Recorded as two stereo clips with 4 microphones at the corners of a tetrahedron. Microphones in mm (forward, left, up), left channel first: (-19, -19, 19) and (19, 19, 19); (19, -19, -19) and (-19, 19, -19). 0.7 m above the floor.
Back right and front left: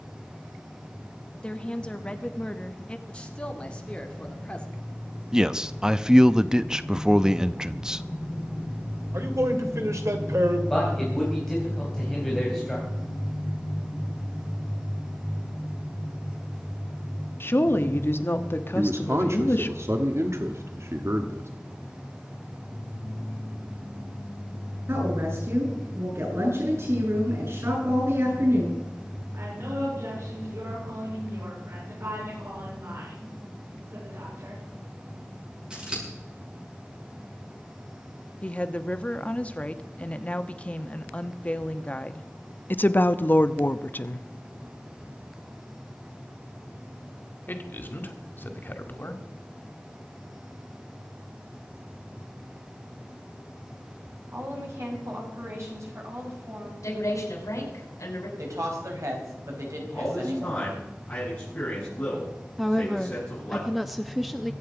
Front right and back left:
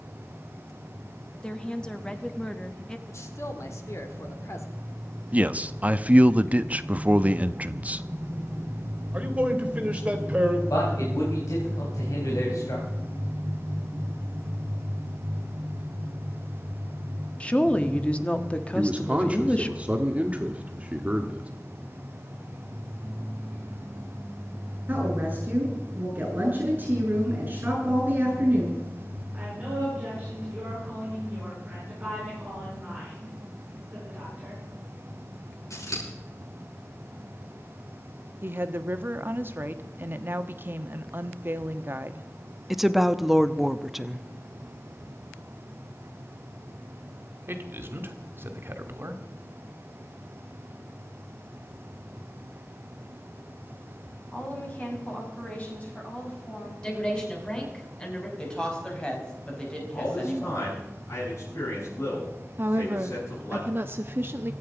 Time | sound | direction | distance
1.4 | a woman speaking | 90° right | 1.2 m
3.1 | a man speaking | 65° right | 2.5 m
5.3 | a man speaking | 110° left | 0.6 m
9.1 | a man speaking | 70° left | 2 m
10.7 | a man speaking | 55° right | 3.5 m
17.4 | a woman speaking | 105° right | 1.2 m
18.8 | a man speaking | 70° left | 1.1 m
24.9 | a woman speaking | 80° left | 9.5 m
29.3 | a woman speaking | 70° left | 9.5 m
35.7 | scissors | 25° right | 6 m
38.4 | a woman speaking | 165° left | 1.0 m
42.7 | a woman speaking | 140° right | 0.7 m
47.5 | a man speaking | 175° left | 1.7 m
54.3 | a woman speaking | 15° left | 5.5 m
56.8 | a woman speaking | 115° right | 6 m
58.4 | a woman speaking | 30° left | 4.5 m
59.9 | a man speaking | 75° right | 7.5 m
62.6 | a woman speaking | 130° left | 0.8 m